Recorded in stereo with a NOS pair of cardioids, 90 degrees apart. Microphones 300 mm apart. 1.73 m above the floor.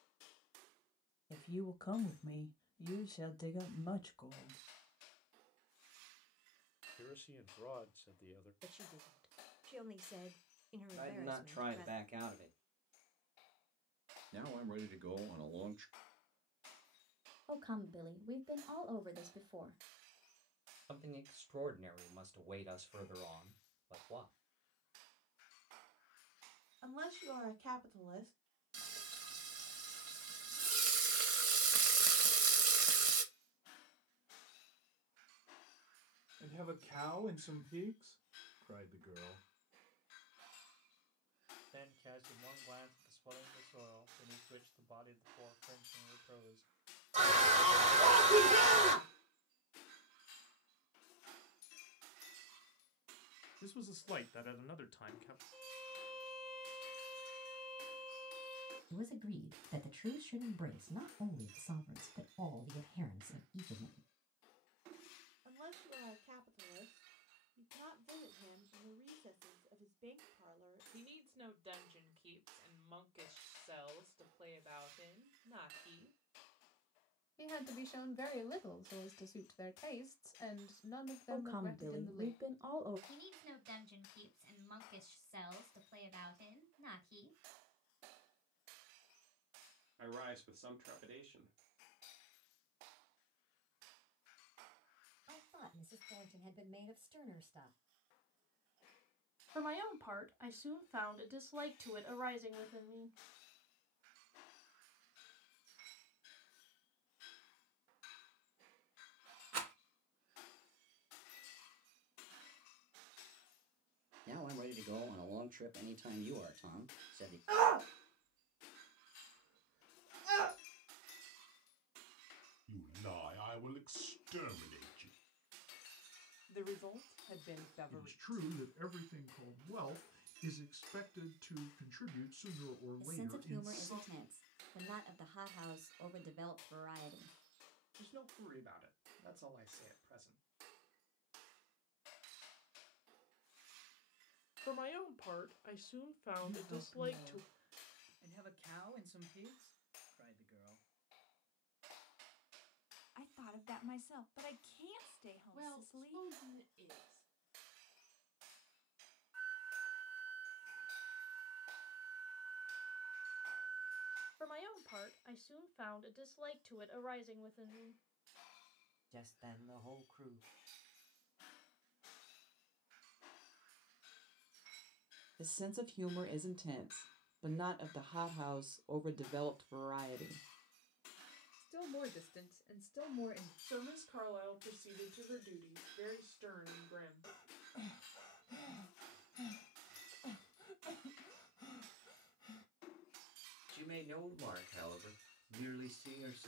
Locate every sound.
1.3 s a woman speaking: 15° left, 0.7 m
7.0 s a man speaking: 5° left, 0.6 m
8.6 s a woman speaking: straight ahead, 0.6 m
10.9 s a man speaking: 25° right, 0.9 m
14.3 s a man speaking: 40° right, 0.7 m
17.5 s a woman speaking: 15° right, 0.9 m
20.9 s a man speaking: 25° right, 1.2 m
26.8 s a woman speaking: 65° right, 1.3 m
28.7 s frying: 50° right, 0.7 m
36.4 s a man speaking: 20° right, 0.8 m
41.7 s a man speaking: 15° right, 1.0 m
47.1 s a scream: 20° right, 1.0 m
53.6 s a man speaking: 40° left, 0.6 m
55.5 s a violin: straight ahead, 0.5 m
58.9 s a man speaking: 15° right, 1.4 m
65.5 s a woman speaking: 25° right, 0.9 m
70.9 s a woman speaking: 20° right, 0.9 m
77.4 s a woman speaking: 10° left, 0.7 m
81.3 s a woman speaking: 10° right, 0.7 m
83.1 s a woman speaking: 30° right, 1.2 m
90.0 s a man speaking: 50° right, 1.0 m
95.3 s a woman speaking: 15° right, 1.2 m
99.5 s a woman speaking: 5° right, 1.1 m
109.5 s a rattle: 60° right, 0.8 m
114.3 s a man speaking: 30° right, 0.6 m
117.5 s a shout: 65° right, 0.5 m
122.7 s a man speaking: 50° right, 1.2 m
126.5 s a woman speaking: 65° left, 0.6 m
127.9 s a man speaking: 30° right, 1.2 m
133.0 s a woman speaking: 70° right, 0.8 m
138.0 s a man speaking: 40° right, 0.9 m
144.7 s a woman speaking: 30° left, 0.5 m
146.4 s a woman speaking: 45° right, 1.0 m
148.2 s a man speaking: 40° right, 0.8 m
153.2 s a woman speaking: 70° left, 0.6 m
155.5 s a woman speaking: 65° right, 1.3 m
159.3 s a flute: 60° right, 1.3 m
164.4 s a woman speaking: 5° left, 0.8 m
169.1 s a man speaking: 15° right, 1.0 m
175.4 s a woman speaking: 15° right, 0.6 m
181.6 s a woman speaking: 35° left, 0.5 m
183.6 s a woman speaking: 50° right, 1.2 m
187.2 s breathing: 15° left, 0.8 m
193.7 s a man speaking: 55° right, 1.1 m